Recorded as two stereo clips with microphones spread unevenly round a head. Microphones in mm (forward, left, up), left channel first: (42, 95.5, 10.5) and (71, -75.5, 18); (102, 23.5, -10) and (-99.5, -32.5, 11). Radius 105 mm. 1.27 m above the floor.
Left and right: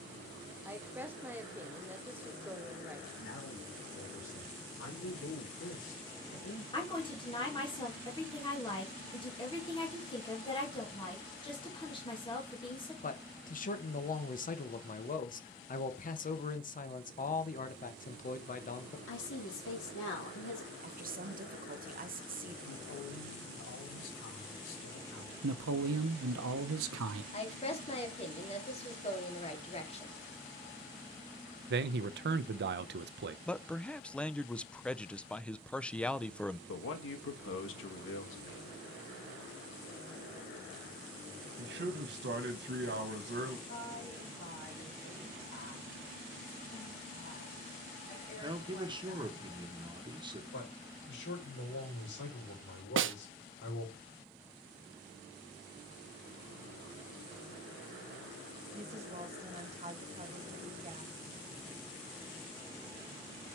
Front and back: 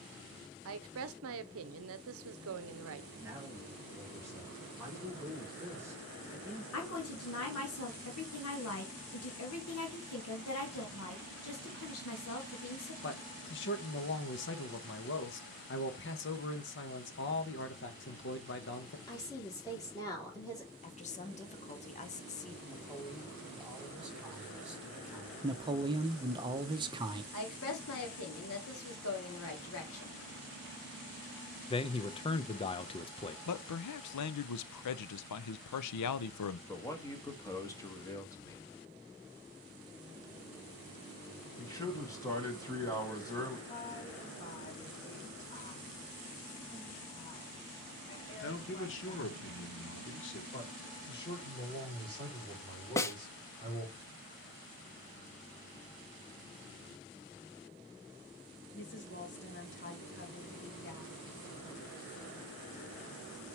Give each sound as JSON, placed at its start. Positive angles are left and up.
{"t": 0.7, "sound": "a woman speaking", "azimuth_deg": -160, "distance_m": 0.7}
{"t": 3.1, "sound": "a man speaking", "azimuth_deg": 115, "distance_m": 1.8}
{"t": 6.7, "sound": "a woman speaking", "azimuth_deg": 35, "distance_m": 2.5}
{"t": 13.0, "sound": "a man speaking", "azimuth_deg": 55, "distance_m": 1.2}
{"t": 19.1, "sound": "a woman speaking", "azimuth_deg": 90, "distance_m": 3.5}
{"t": 20.8, "sound": "a woman speaking", "azimuth_deg": -40, "distance_m": 1.0}
{"t": 22.6, "sound": "a man speaking", "azimuth_deg": 110, "distance_m": 3.5}
{"t": 25.4, "sound": "a man speaking", "azimuth_deg": -95, "distance_m": 0.6}
{"t": 27.3, "sound": "a woman speaking", "azimuth_deg": 45, "distance_m": 2.5}
{"t": 31.7, "sound": "a man speaking", "azimuth_deg": -55, "distance_m": 0.6}
{"t": 33.5, "sound": "a man speaking", "azimuth_deg": 15, "distance_m": 0.6}
{"t": 36.7, "sound": "a man speaking", "azimuth_deg": 90, "distance_m": 1.4}
{"t": 41.6, "sound": "a man speaking", "azimuth_deg": -60, "distance_m": 1.4}
{"t": 43.7, "sound": "a woman speaking", "azimuth_deg": 75, "distance_m": 3.5}
{"t": 48.4, "sound": "a man speaking", "azimuth_deg": -15, "distance_m": 1.7}
{"t": 50.5, "sound": "a man speaking", "azimuth_deg": 85, "distance_m": 4.0}
{"t": 53.0, "sound": "a snare drum", "azimuth_deg": -65, "distance_m": 0.6}
{"t": 58.7, "sound": "a woman speaking", "azimuth_deg": -25, "distance_m": 1.8}